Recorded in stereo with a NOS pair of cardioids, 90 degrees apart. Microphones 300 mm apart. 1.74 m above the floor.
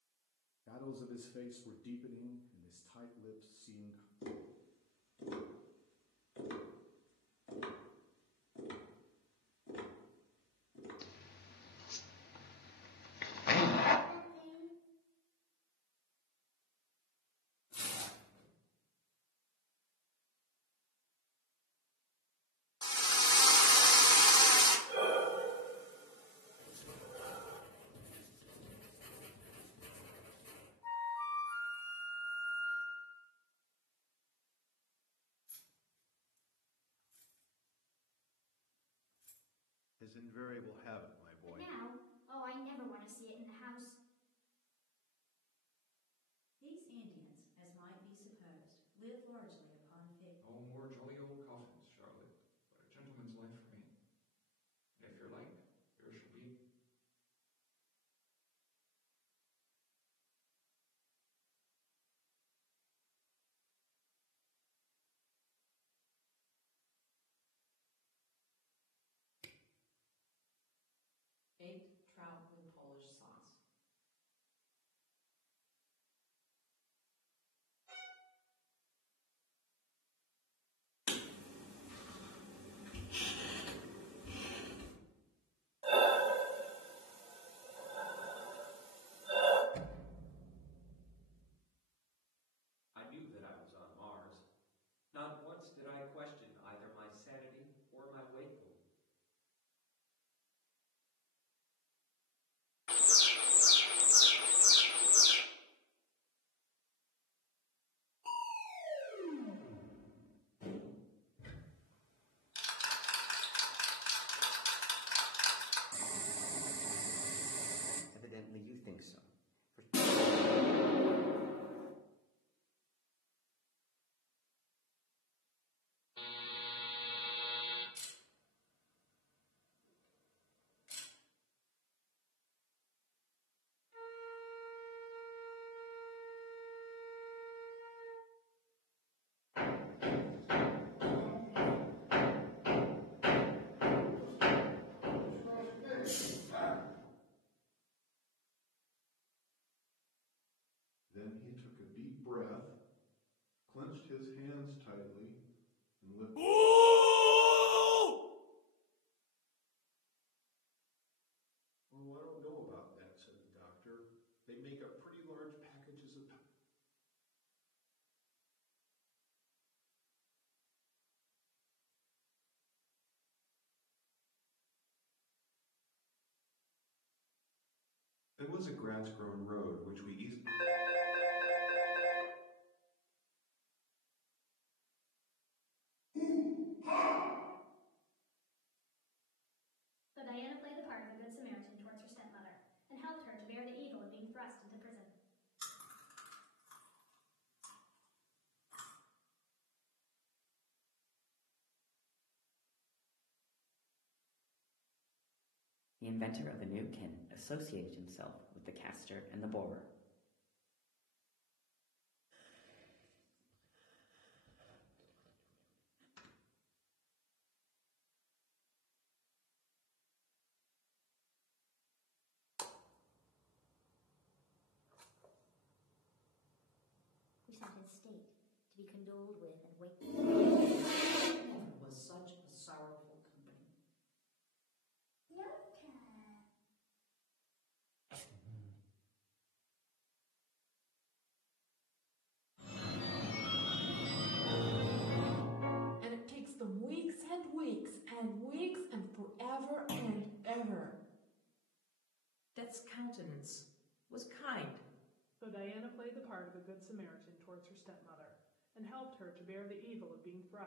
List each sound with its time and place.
0.7 s a man speaking: 45° left, 0.6 m
4.2 s tapping: 45° left, 1.7 m
11.0 s a zipper: 35° left, 0.5 m
14.1 s a child speaking: 55° left, 1.6 m
17.7 s tearing paper: 60° left, 1.4 m
22.8 s a drill: 15° left, 0.9 m
24.9 s breathing: 10° right, 1.3 m
26.6 s writing: 50° left, 1.7 m
30.8 s a flute: 10° left, 0.5 m
35.5 s keys jangling: 60° left, 2 m
40.0 s a man speaking: 65° left, 0.6 m
41.5 s a woman speaking: 70° left, 2 m
46.6 s a woman speaking: 60° left, 2 m
50.4 s a man speaking: 55° left, 1.6 m
69.4 s a camera shutter: 10° right, 0.6 m
71.6 s a woman speaking: 70° left, 2 m
77.9 s a violin: 10° right, 0.8 m
81.1 s writing: 70° left, 2 m
85.8 s breathing: 20° right, 0.7 m
89.7 s an explosion: 45° right, 0.5 m
93.0 s a man speaking: 70° left, 1.6 m
102.9 s an alarm: 70° left, 0.8 m
108.2 s crushing: 30° left, 0.7 m
111.4 s ticking: 40° left, 1.4 m
115.9 s boiling: 20° right, 0.9 m
118.1 s a man speaking: 10° left, 0.7 m
119.9 s an explosion: 60° left, 1.0 m
126.2 s a buzzer: 15° left, 0.7 m
128.0 s a camera shutter: 40° left, 1.6 m
133.9 s a flute: 20° right, 1.1 m
139.6 s hammering: 60° left, 1.9 m
146.1 s a hiss: 45° left, 1.3 m
151.1 s a man speaking: 55° left, 1.5 m
156.4 s a scream: 70° left, 0.6 m
161.9 s a man speaking: 50° left, 1.8 m
178.4 s a man speaking: 45° left, 1.4 m
180.5 s a phone ringing: 55° left, 2.0 m
186.2 s a shout: 65° left, 1.6 m
190.2 s a woman speaking: 70° left, 2 m
195.6 s chewing: 70° left, 1.9 m
206.0 s a man speaking: 30° left, 0.7 m
212.3 s whispering: 30° right, 0.6 m
216.2 s snoring: 50° left, 1.0 m
222.6 s a splash: 5° right, 0.6 m
227.5 s a woman speaking: 60° left, 0.8 m
230.0 s a toilet flushing: 55° left, 1.6 m
231.4 s a woman speaking: 60° left, 1.8 m
235.3 s a child speaking: 55° left, 1.9 m
238.1 s breathing: 50° right, 0.6 m
242.6 s a phone ringing: 65° left, 2 m
244.4 s a piano: 65° left, 2.5 m
246.0 s a woman speaking: 20° right, 0.7 m
249.9 s a clunk: 60° left, 1.1 m
252.6 s a woman speaking: 55° left, 0.9 m
255.4 s a woman speaking: straight ahead, 0.7 m